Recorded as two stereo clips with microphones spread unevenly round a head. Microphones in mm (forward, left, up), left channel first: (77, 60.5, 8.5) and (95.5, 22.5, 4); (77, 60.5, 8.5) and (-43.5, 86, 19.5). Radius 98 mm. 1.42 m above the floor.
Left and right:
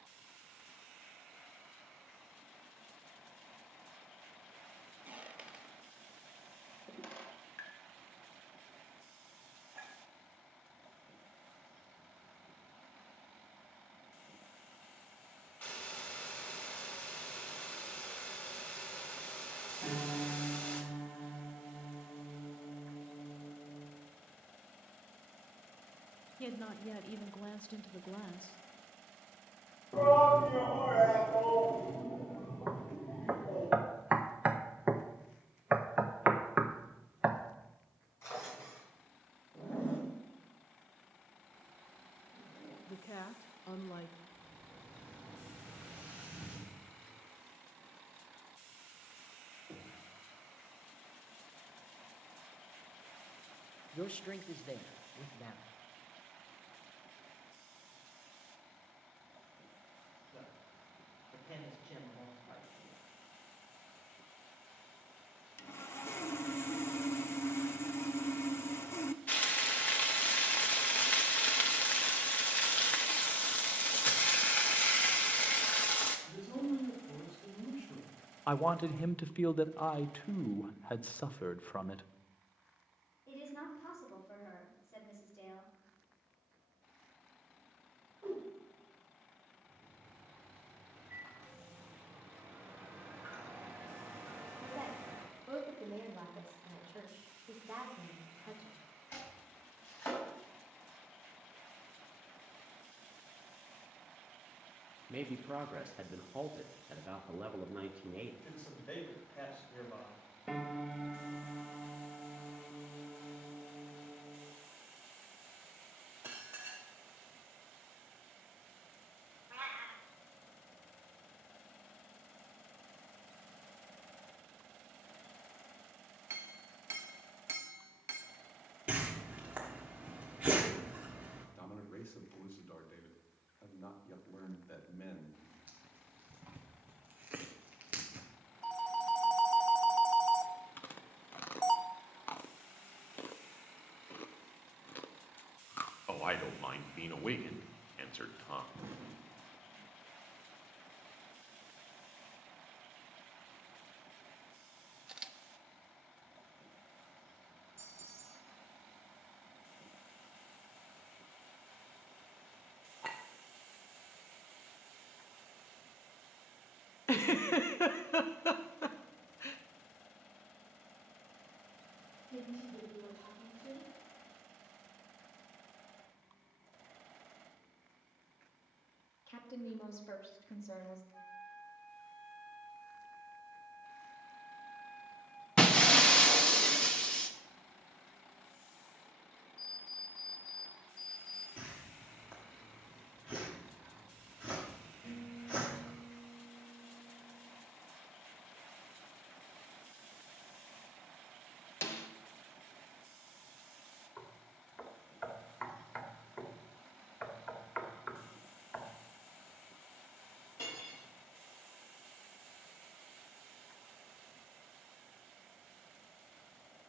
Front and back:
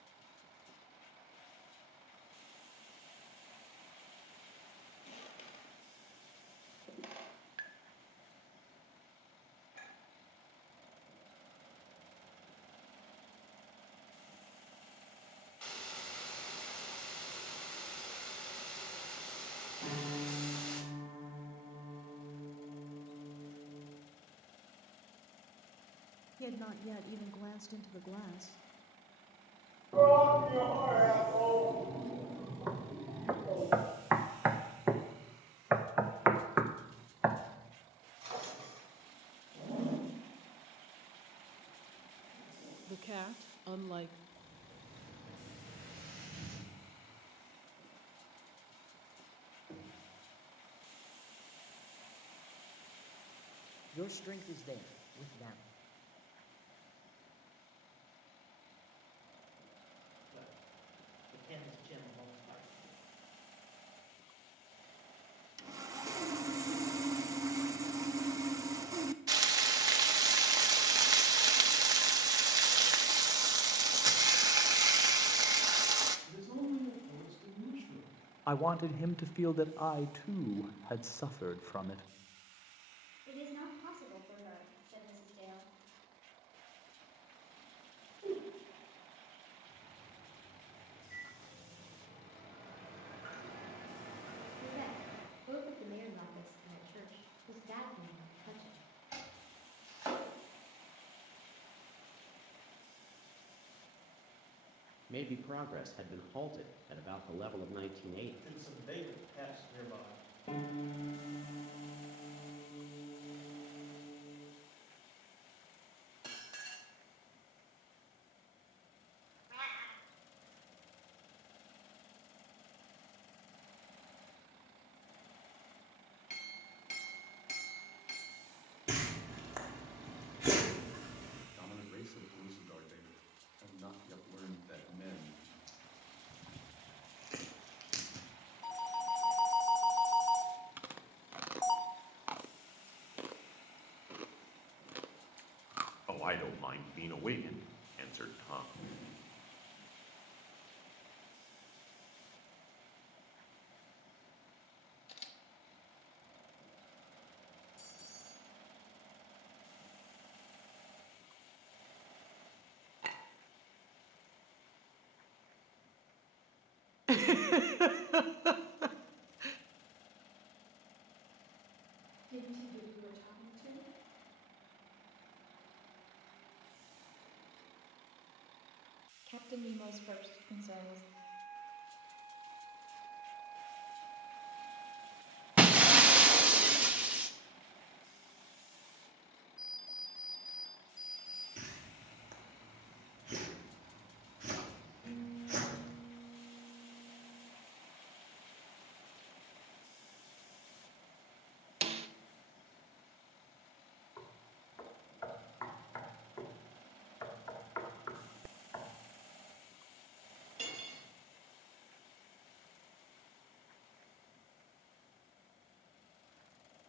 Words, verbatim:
He had not yet even glanced into the glass. From your apple. The cat, unlike Your strength is there with them. Well, pretend his chin won't spike you. It is only a forested mushroom. I wanted him to feel that I, too, had suffered from it. It is not possible for her, said Missus Dale. Correct. Both at the mayor's office and at church, his dad's name touches. Maybe progress had been halted at about the level of nineteen eighty. And some vagrant pests nearby. Dominant race of Pellucidar, David, has not yet learned that men... Oh, I don't mind being awakened, answered Tom. Didn't he give you a talking to? Captain Nemo's first concern was...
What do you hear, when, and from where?
5.0 s footsteps: 25° right, 1.9 m; by 7.4 s 110° left, 2.0 m
7.6 s tapping: 115° left, 0.8 m
9.7 s a clink: 155° right, 5 m
15.6 s a hiss: 70° left, 3 m
19.8 s a piano: 120° left, 6 m
26.4 s a woman speaking: 55° left, 0.9 m
29.9 s a shout: 95° left, 2.5 m
32.7 s knocking: 125° right, 0.5 m
38.2 s a drawer: 130° left, 4 m
39.5 s a zipper: 150° left, 2.0 m
42.9 s a woman speaking: 120° left, 0.5 m
44.3 s an explosion: 170° right, 3 m
49.7 s knocking: 115° right, 1.6 m
53.9 s a man speaking: 55° left, 0.8 m
60.3 s a man speaking: 150° left, 3.5 m
65.6 s sawing: 100° left, 0.7 m
69.3 s frying: 130° left, 0.7 m
76.3 s a man speaking: 145° left, 3.5 m
78.5 s a man speaking: 60° left, 0.7 m
83.3 s a woman speaking: 120° left, 4 m
88.2 s a whoosh: 140° right, 4.5 m
89.7 s a microwave: 140° right, 3 m
94.6 s a woman speaking: 145° right, 2 m
99.1 s chopping: 105° left, 5 m
105.1 s a man speaking: 130° right, 0.6 m
108.4 s a man speaking: 65° left, 2.5 m
110.5 s a piano: 30° left, 1.5 m
116.2 s dishes clattering: 125° right, 1.5 m
119.5 s a cat meowing: 125° right, 1.2 m
126.3 s a clink: 70° right, 1.1 m
128.9 s a whoosh: 130° right, 1.2 m
131.6 s a man speaking: 85° left, 2.5 m
135.7 s tearing paper: 125° right, 0.7 m
138.6 s a phone ringing: 55° left, 1.1 m
140.8 s chewing: 90° left, 0.6 m
146.1 s a man speaking: 55° left, 1.3 m
148.8 s an explosion: 50° right, 0.9 m
155.1 s a camera shutter: 5° left, 1.0 m
157.8 s a bell: 60° right, 2 m
163.0 s a clink: 165° right, 0.6 m
167.1 s a giggle: 100° left, 0.6 m
172.3 s a woman speaking: 175° right, 3.5 m
179.3 s a woman speaking: 130° left, 1.8 m
181.1 s a flute: 110° left, 6 m
185.6 s breaking glass: 115° left, 0.8 m
189.6 s an alarm clock: 80° left, 4 m
191.6 s a whoosh: 170° right, 1.5 m
195.0 s a guitar: 80° left, 5 m
201.8 s a snare drum: 135° left, 0.7 m
204.2 s knocking: 55° left, 2.0 m
210.6 s cutlery clinking: 145° left, 4.5 m